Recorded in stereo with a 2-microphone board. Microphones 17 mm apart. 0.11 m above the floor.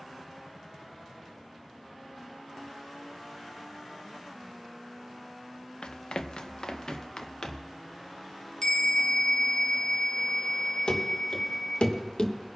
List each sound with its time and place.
5.8 s running footsteps: 65° left (ahead or behind), 1.1 m; by 7.8 s 40° left (ahead or behind), 3 m
8.6 s a bell: 55° left (ahead or behind), 2.5 m
10.9 s running footsteps: 80° left, 4 m